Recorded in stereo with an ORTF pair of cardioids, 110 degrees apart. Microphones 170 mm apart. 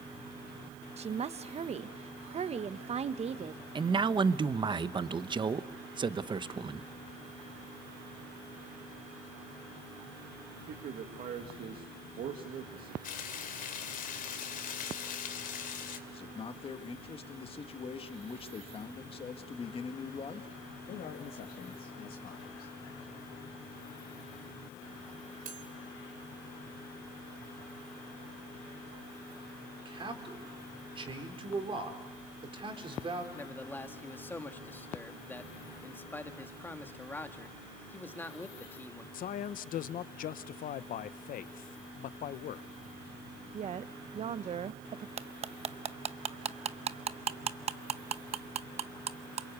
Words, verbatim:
She must hurry. Hurry and find David. And now undo my bundle, Joel, said the first woman. Keeper that fires his horse lives. Is it not their interest in the situation in which they found themselves to begin a new life? They are concessions, Miss Myers. Captive, chained to a rock, attaches value. Nevertheless, he was so much disturbed that, in spite of his promise to Roger, he was not with the team. Science does not justify by faith, but by work. Yet, yonder...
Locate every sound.
1.0 s a woman speaking: 40° right, 1.0 m
3.8 s a man speaking: 30° right, 0.9 m
10.7 s a man speaking: 65° right, 2 m
13.0 s frying: 55° left, 2.5 m
16.1 s a man speaking: 35° left, 2.0 m
20.9 s a man speaking: 65° left, 2.5 m
25.4 s cutlery clinking: 55° right, 2.5 m
29.9 s a man speaking: 30° right, 4 m
33.3 s a man speaking: 10° left, 1.9 m
39.1 s a man speaking: 55° left, 0.9 m
43.5 s a woman speaking: 40° right, 0.6 m
45.2 s cutlery clinking: 40° right, 0.7 m